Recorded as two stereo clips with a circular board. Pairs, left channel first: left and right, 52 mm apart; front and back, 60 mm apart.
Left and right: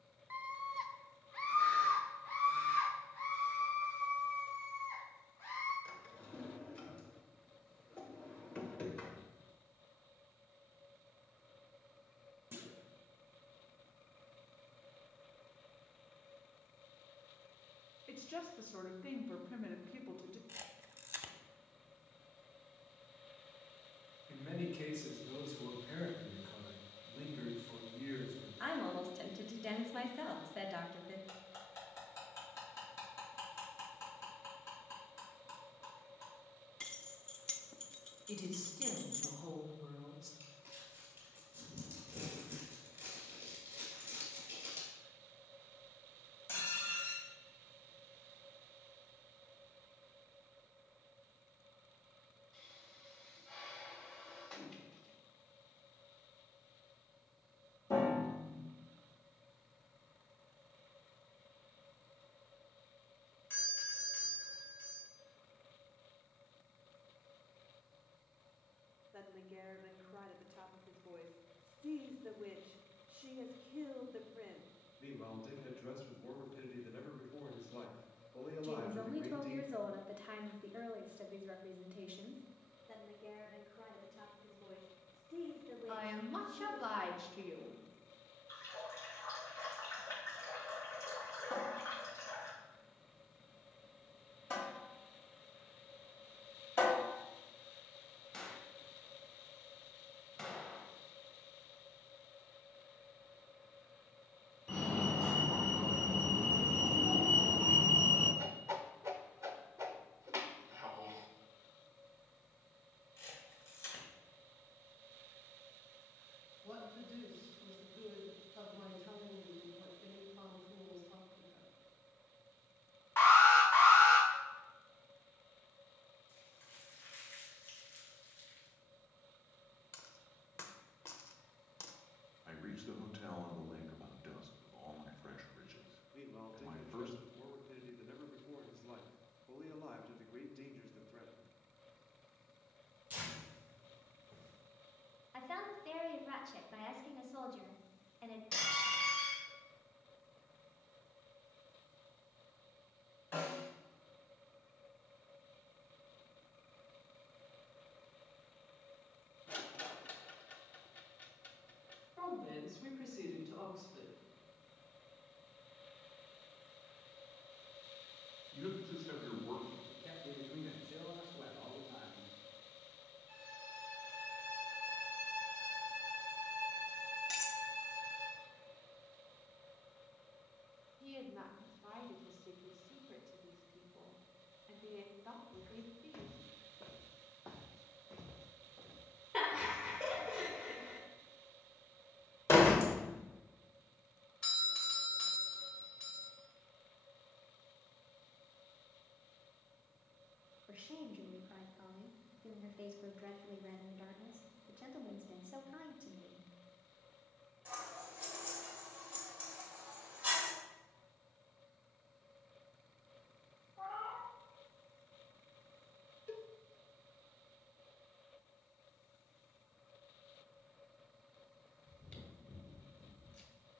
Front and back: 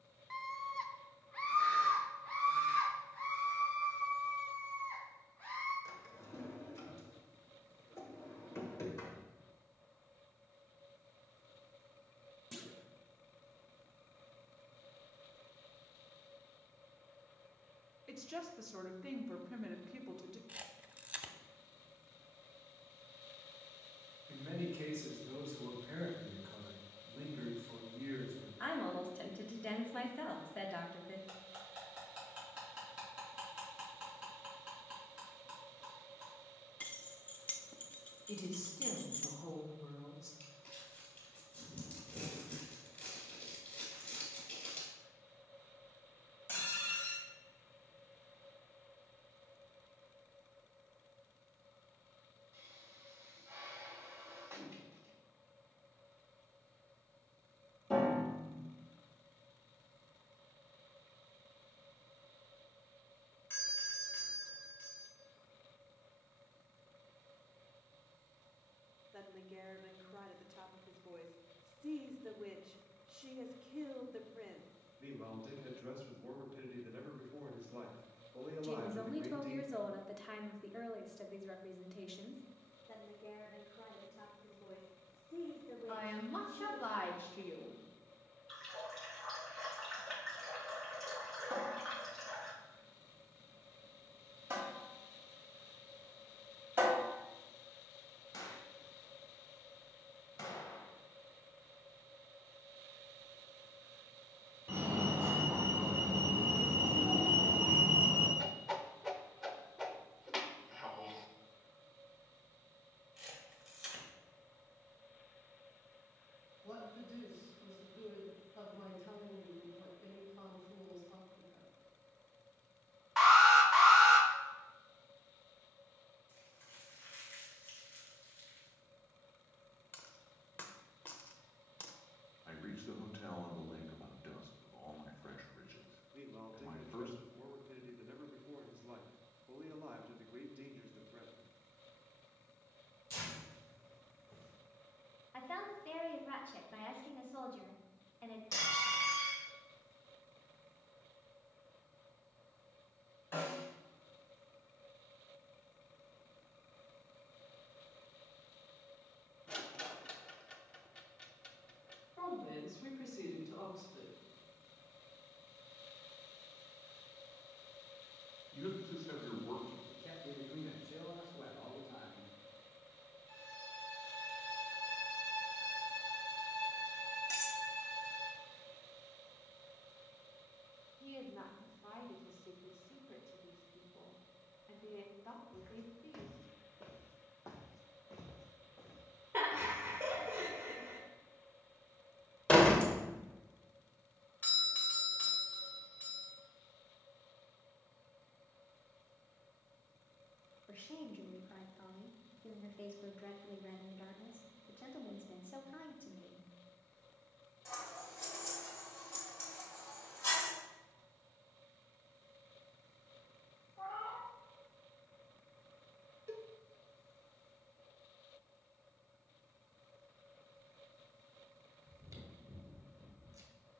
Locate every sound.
0.3 s a scream: 90° right, 0.8 m; by 5.8 s 70° left, 3.5 m
5.8 s a drawer: 30° left, 1.2 m
12.5 s a clunk: 85° right, 0.6 m
18.1 s a woman speaking: 105° left, 0.8 m
20.5 s a camera shutter: 115° right, 0.6 m
24.3 s a man speaking: 130° left, 3 m
28.6 s a woman speaking: 10° left, 1.0 m
31.3 s cutlery clinking: 105° left, 3.5 m
36.8 s keys jangling: 30° left, 0.6 m
38.3 s a woman speaking: 10° right, 2.0 m
40.4 s crumpling: 55° right, 3 m
46.5 s dishes clattering: 60° left, 2.5 m
52.5 s a pop: 155° left, 1.9 m
57.9 s a piano: 80° left, 3.5 m
63.5 s a doorbell: 50° left, 3.5 m
69.1 s a woman speaking: 115° right, 0.8 m
75.0 s a man speaking: 120° left, 2 m
78.6 s a woman speaking: 85° right, 0.8 m
82.9 s a woman speaking: 5° left, 1.0 m
85.9 s a woman speaking: 5° right, 0.9 m
88.5 s a running tap: 90° left, 3.5 m
91.5 s a cupboard door: 130° left, 1.8 m
98.3 s a gunshot: 15° left, 0.8 m
104.7 s a fire alarm: 135° left, 2.5 m
108.4 s a whoosh: 90° right, 0.8 m
113.2 s a camera shutter: 100° left, 2 m
116.6 s a woman speaking: 20° left, 3.5 m
123.2 s an alarm: 95° left, 1.8 m
126.3 s crumpling: 50° left, 2 m
129.9 s a dropped coin: 55° left, 0.7 m
132.4 s a man speaking: 20° right, 1.1 m
136.1 s a man speaking: 155° left, 0.8 m
143.1 s tearing paper: 35° right, 3.5 m
145.3 s a woman speaking: straight ahead, 1.1 m
148.5 s dishes clattering: 15° left, 3 m
153.3 s a snare drum: 45° left, 3 m
159.5 s a rattle: 60° left, 0.8 m
162.2 s a woman speaking: 10° right, 3.5 m
168.5 s a man speaking: 5° right, 2 m
169.9 s a man speaking: 10° right, 2.5 m
173.3 s a violin: 35° right, 3.5 m
177.3 s cutlery clinking: 10° right, 0.8 m
181.0 s a woman speaking: 10° right, 1.2 m
185.5 s footsteps: 105° left, 2.0 m; by 189.0 s 15° right, 2.5 m
189.3 s laughter: 175° right, 1.0 m
192.5 s a door slam: 70° left, 1.6 m
194.4 s a doorbell: 30° left, 1.7 m
200.7 s a woman speaking: 40° right, 1.1 m
207.7 s scissors: 35° right, 2 m
213.8 s a cat meowing: 10° left, 3.5 m
216.3 s a cowbell: 140° left, 0.6 m
221.9 s chewing: 150° left, 1.6 m